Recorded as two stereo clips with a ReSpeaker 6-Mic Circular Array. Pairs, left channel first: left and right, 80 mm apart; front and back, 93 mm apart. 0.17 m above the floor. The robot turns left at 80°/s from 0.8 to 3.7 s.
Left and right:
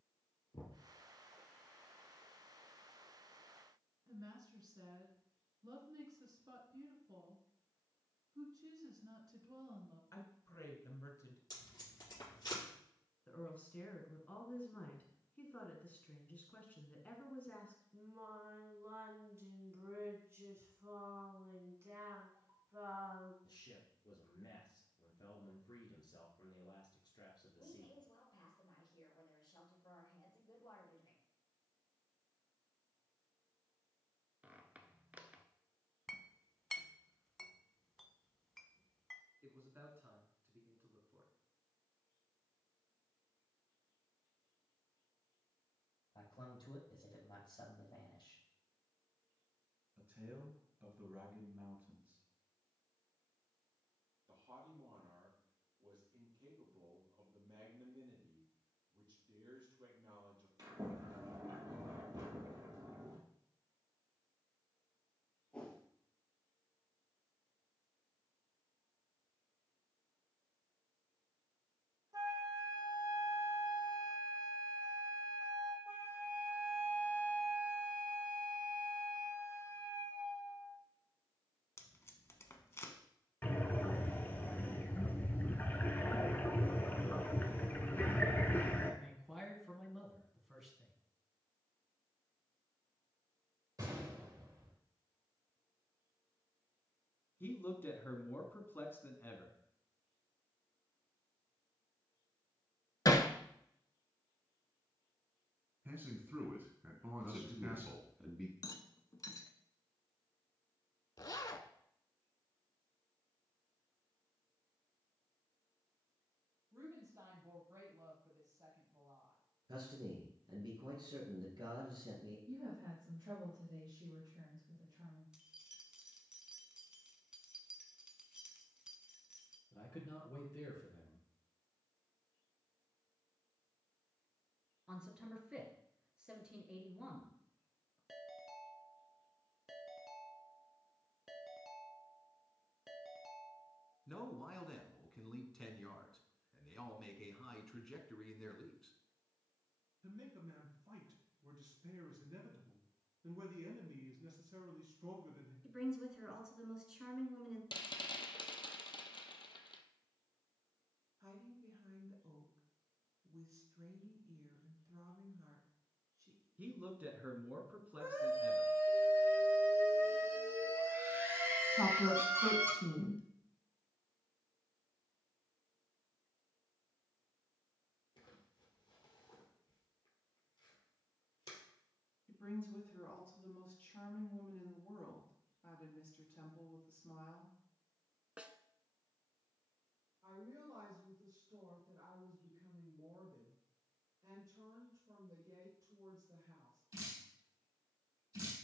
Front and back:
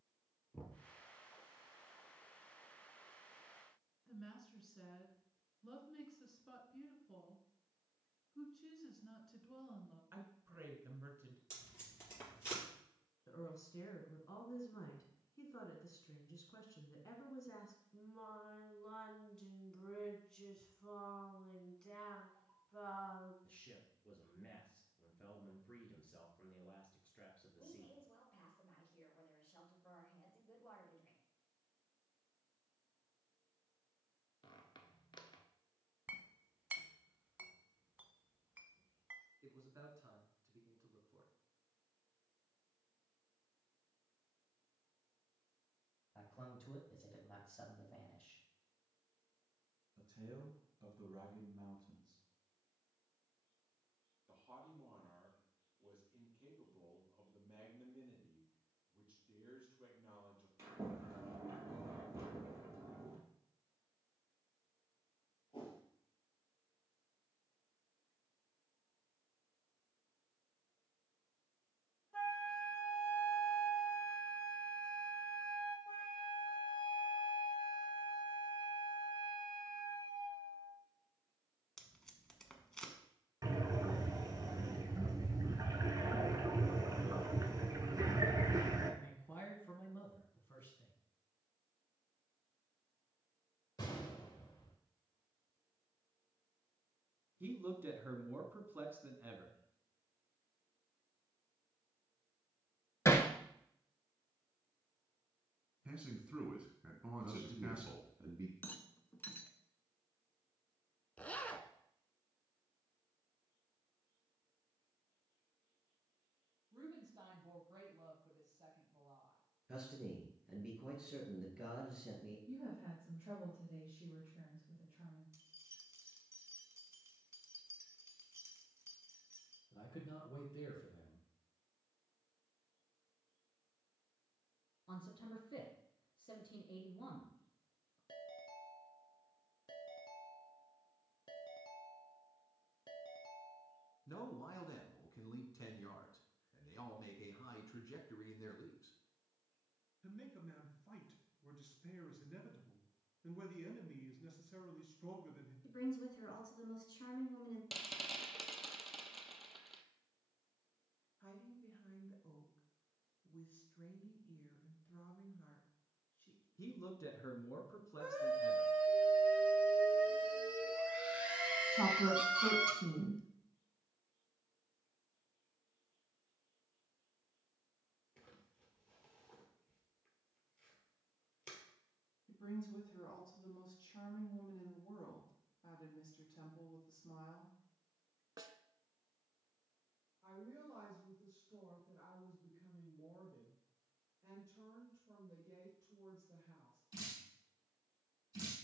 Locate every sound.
0.5 s knocking: 80° left, 2 m
4.1 s a woman speaking: 85° right, 2.0 m
10.1 s a woman speaking: 125° left, 1.6 m
11.5 s tape being pulled: 55° left, 4 m
13.3 s a woman speaking: 30° left, 1.5 m
17.9 s singing: 80° right, 1.7 m
23.4 s a man speaking: 75° left, 2.5 m
27.6 s a woman speaking: 70° left, 4 m
34.4 s a squeak: 20° right, 0.8 m
36.1 s a clink: 170° left, 0.8 m
39.4 s a man speaking: 140° right, 1.8 m
46.1 s a man speaking: 70° left, 5 m
50.0 s a man speaking: 145° right, 2.5 m
54.3 s a man speaking: 105° right, 4 m
60.6 s a sliding door: 125° right, 2.5 m
65.5 s a whoosh: 15° left, 2.5 m
72.1 s a flute: 70° right, 1.2 m
75.9 s a flute: 25° right, 3 m
81.8 s tape being pulled: 80° left, 1.0 m
83.4 s breathing: 150° left, 1.1 m
89.0 s a man speaking: 5° right, 1.7 m
93.8 s a gunshot: 45° right, 3 m
97.4 s a man speaking: 130° left, 1.2 m
103.0 s hammering: 55° left, 0.8 m
105.8 s a man speaking: 115° right, 1.1 m
107.2 s a man speaking: 165° right, 1.2 m
108.6 s a rattle: 65° left, 0.7 m
111.2 s a zipper: 70° left, 0.5 m
116.7 s a woman speaking: 130° right, 3.5 m
119.7 s a man speaking: 100° right, 2.5 m
122.5 s a woman speaking: 110° right, 4 m
125.3 s keys jangling: 160° right, 1.0 m
129.7 s a man speaking: 35° left, 3 m
134.9 s a man speaking: 10° right, 2.5 m
138.1 s a ringtone: 5° right, 0.8 m
144.1 s a man speaking: 10° left, 1.4 m
150.0 s a man speaking: 90° right, 2.5 m
155.6 s a woman speaking: 10° right, 2 m
157.7 s a rattle: 90° left, 0.8 m
161.2 s a woman speaking: 65° right, 2.5 m
166.6 s a man speaking: 30° right, 1.4 m
168.0 s a scream: 115° right, 1.6 m
171.7 s a woman speaking: 60° left, 1.1 m
178.2 s crumpling: 80° left, 2.5 m
182.3 s a woman speaking: 25° left, 4 m
188.4 s a snare drum: 160° right, 0.5 m
190.2 s a woman speaking: 125° right, 3.5 m
196.9 s dripping: 130° right, 4 m